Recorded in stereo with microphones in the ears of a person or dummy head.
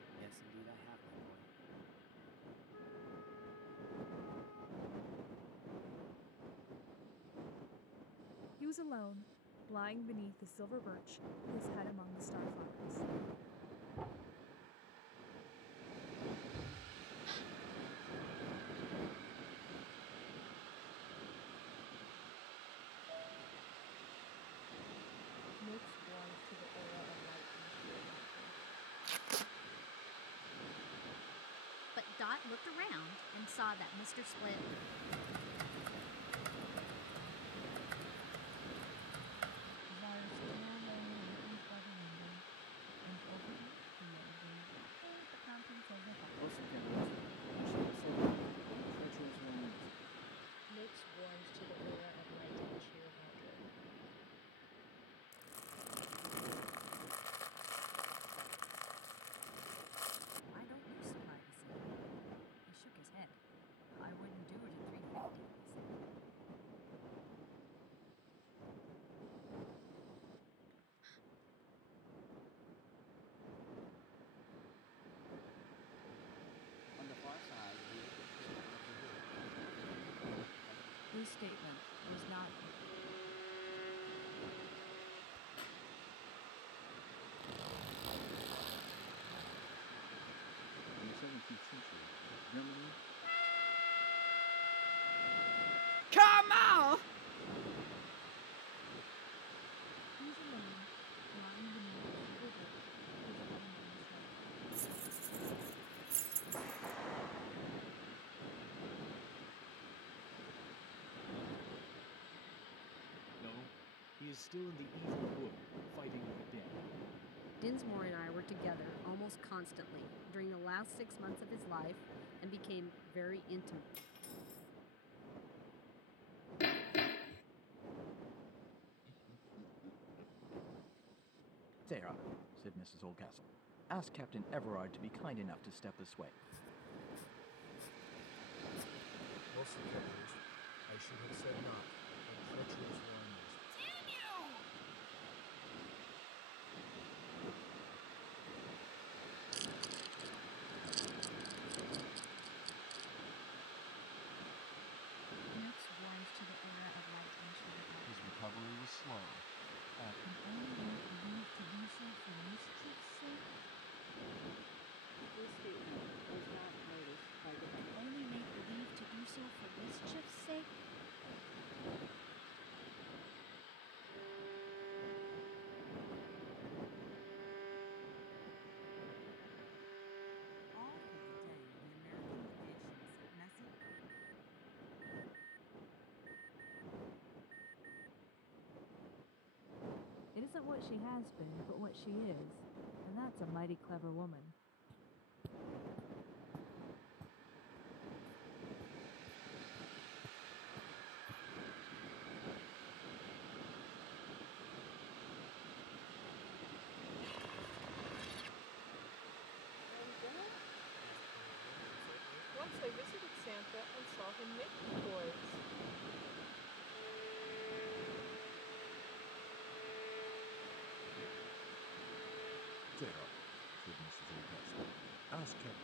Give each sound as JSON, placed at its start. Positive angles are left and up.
{"t": 0.2, "sound": "a man speaking", "side_deg": -65}
{"t": 2.7, "sound": "a flute", "side_deg": 85}
{"t": 8.6, "sound": "a woman speaking", "side_deg": 45}
{"t": 14.0, "sound": "a thud", "side_deg": 0}
{"t": 17.2, "sound": "a gasp", "side_deg": -30}
{"t": 23.1, "sound": "a piano", "side_deg": -30}
{"t": 25.6, "sound": "a woman speaking", "side_deg": 25}
{"t": 29.0, "sound": "tape being pulled", "side_deg": -75}
{"t": 32.0, "sound": "a woman speaking", "side_deg": 55}
{"t": 34.7, "sound": "typing on a keyboard", "side_deg": -75}
{"t": 39.9, "sound": "a woman speaking", "side_deg": -65}
{"t": 46.4, "sound": "a man speaking", "side_deg": 70}
{"t": 50.7, "sound": "a woman speaking", "side_deg": 40}
{"t": 55.3, "sound": "crumpling", "side_deg": 20}
{"t": 60.5, "sound": "a woman speaking", "side_deg": 85}
{"t": 65.1, "sound": "a dog barking", "side_deg": -15}
{"t": 71.0, "sound": "a gasp", "side_deg": -80}
{"t": 77.0, "sound": "a man speaking", "side_deg": 20}
{"t": 81.1, "sound": "a woman speaking", "side_deg": 80}
{"t": 82.8, "sound": "a violin", "side_deg": 50}
{"t": 85.3, "sound": "a crack", "side_deg": 25}
{"t": 87.4, "sound": "a zipper", "side_deg": -35}
{"t": 91.0, "sound": "a man speaking", "side_deg": 55}
{"t": 93.2, "sound": "a trumpet", "side_deg": 40}
{"t": 96.1, "sound": "a shout", "side_deg": -45}
{"t": 100.2, "sound": "a woman speaking", "side_deg": 45}
{"t": 104.7, "sound": "keys jangling", "side_deg": -25}
{"t": 106.5, "sound": "an explosion", "side_deg": 5}
{"t": 113.4, "sound": "a man speaking", "side_deg": 15}
{"t": 117.6, "sound": "a woman speaking", "side_deg": 65}
{"t": 123.9, "sound": "cutlery clinking", "side_deg": 40}
{"t": 126.6, "sound": "hammering", "side_deg": 55}
{"t": 129.1, "sound": "laughter", "side_deg": 40}
{"t": 131.9, "sound": "a man speaking", "side_deg": 5}
{"t": 136.4, "sound": "chopping", "side_deg": 80}
{"t": 139.5, "sound": "a man speaking", "side_deg": 75}
{"t": 143.7, "sound": "a shout", "side_deg": 0}
{"t": 149.5, "sound": "chewing", "side_deg": -50}
{"t": 155.5, "sound": "a woman speaking", "side_deg": 60}
{"t": 158.1, "sound": "a man speaking", "side_deg": 20}
{"t": 160.2, "sound": "a woman speaking", "side_deg": -60}
{"t": 165.3, "sound": "a woman speaking", "side_deg": 50}
{"t": 167.8, "sound": "a woman speaking", "side_deg": -35}
{"t": 174.1, "sound": "a violin", "side_deg": -55}
{"t": 180.7, "sound": "a woman speaking", "side_deg": 55}
{"t": 183.8, "sound": "an alarm", "side_deg": -85}
{"t": 190.3, "sound": "a woman speaking", "side_deg": 75}
{"t": 194.9, "sound": "footsteps", "side_deg": -5}
{"t": 207.2, "sound": "a whoosh", "side_deg": 0}
{"t": 209.8, "sound": "a man speaking", "side_deg": 50}
{"t": 212.5, "sound": "a woman speaking", "side_deg": -5}
{"t": 216.9, "sound": "a violin", "side_deg": 30}
{"t": 223.0, "sound": "a man speaking", "side_deg": 5}